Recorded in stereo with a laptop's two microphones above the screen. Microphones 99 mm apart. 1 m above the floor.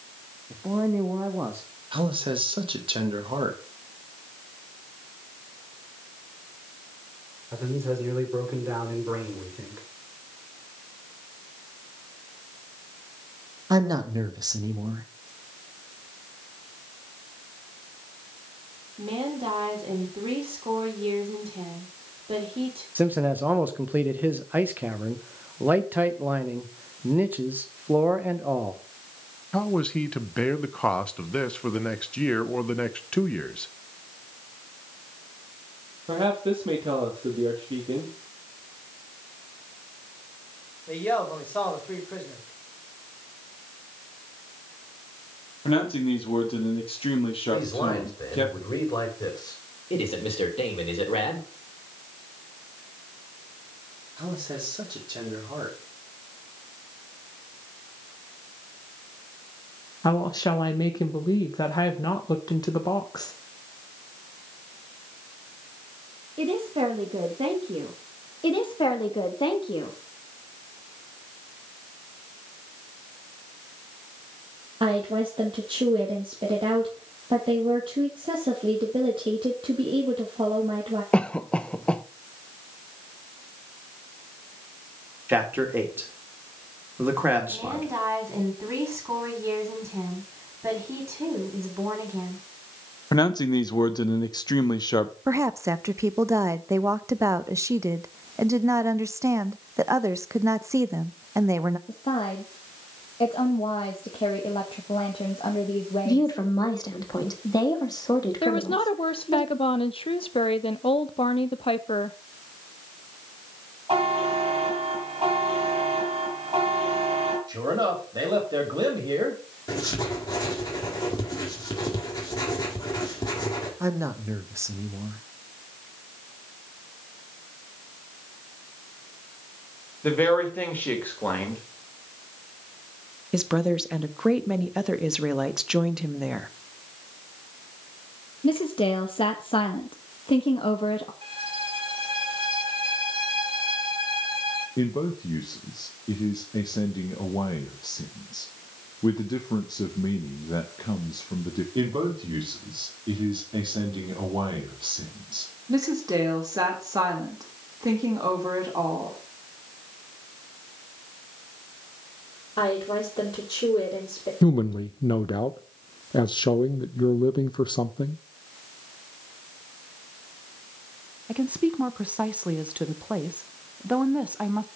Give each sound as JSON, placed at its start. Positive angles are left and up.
{"t": 0.5, "sound": "a man speaking", "side_deg": -25, "distance_m": 1.2}
{"t": 1.9, "sound": "a man speaking", "side_deg": -60, "distance_m": 1.2}
{"t": 7.5, "sound": "a man speaking", "side_deg": -25, "distance_m": 3.5}
{"t": 13.7, "sound": "a man speaking", "side_deg": -40, "distance_m": 0.9}
{"t": 19.0, "sound": "a woman speaking", "side_deg": -70, "distance_m": 2.5}
{"t": 22.9, "sound": "a man speaking", "side_deg": -20, "distance_m": 0.7}
{"t": 29.5, "sound": "a man speaking", "side_deg": 10, "distance_m": 0.6}
{"t": 36.1, "sound": "a man speaking", "side_deg": -65, "distance_m": 2.0}
{"t": 40.9, "sound": "a man speaking", "side_deg": 15, "distance_m": 3.5}
{"t": 45.6, "sound": "a man speaking", "side_deg": 70, "distance_m": 2.0}
{"t": 47.5, "sound": "a man speaking", "side_deg": 45, "distance_m": 4.0}
{"t": 49.9, "sound": "a man speaking", "side_deg": 85, "distance_m": 2.5}
{"t": 54.2, "sound": "a man speaking", "side_deg": -45, "distance_m": 3.0}
{"t": 60.0, "sound": "a woman speaking", "side_deg": 45, "distance_m": 0.8}
{"t": 66.4, "sound": "a woman speaking", "side_deg": -70, "distance_m": 1.3}
{"t": 68.4, "sound": "a woman speaking", "side_deg": 55, "distance_m": 1.9}
{"t": 74.8, "sound": "a woman speaking", "side_deg": -60, "distance_m": 1.7}
{"t": 81.1, "sound": "a cough", "side_deg": 10, "distance_m": 0.7}
{"t": 85.3, "sound": "a man speaking", "side_deg": -20, "distance_m": 3.0}
{"t": 87.5, "sound": "a woman speaking", "side_deg": -30, "distance_m": 4.0}
{"t": 93.1, "sound": "a man speaking", "side_deg": 45, "distance_m": 0.7}
{"t": 95.2, "sound": "a woman speaking", "side_deg": -30, "distance_m": 0.7}
{"t": 101.9, "sound": "a woman speaking", "side_deg": 65, "distance_m": 1.3}
{"t": 106.0, "sound": "a woman speaking", "side_deg": 40, "distance_m": 1.2}
{"t": 108.4, "sound": "a woman speaking", "side_deg": 70, "distance_m": 0.7}
{"t": 113.9, "sound": "a buzzer", "side_deg": -75, "distance_m": 2.5}
{"t": 117.5, "sound": "a man speaking", "side_deg": -45, "distance_m": 2.5}
{"t": 119.7, "sound": "writing", "side_deg": 45, "distance_m": 2.0}
{"t": 123.8, "sound": "a man speaking", "side_deg": -30, "distance_m": 0.7}
{"t": 130.0, "sound": "a woman speaking", "side_deg": 20, "distance_m": 1.8}
{"t": 133.3, "sound": "a woman speaking", "side_deg": -5, "distance_m": 0.9}
{"t": 138.4, "sound": "a woman speaking", "side_deg": 65, "distance_m": 1.0}
{"t": 141.2, "sound": "a violin", "side_deg": -70, "distance_m": 1.3}
{"t": 144.8, "sound": "a man speaking", "side_deg": 45, "distance_m": 0.8}
{"t": 151.8, "sound": "a man speaking", "side_deg": -55, "distance_m": 3.0}
{"t": 155.7, "sound": "a woman speaking", "side_deg": -40, "distance_m": 3.5}
{"t": 162.6, "sound": "a woman speaking", "side_deg": 60, "distance_m": 3.0}
{"t": 164.4, "sound": "a man speaking", "side_deg": 50, "distance_m": 0.5}
{"t": 171.3, "sound": "a woman speaking", "side_deg": -15, "distance_m": 0.7}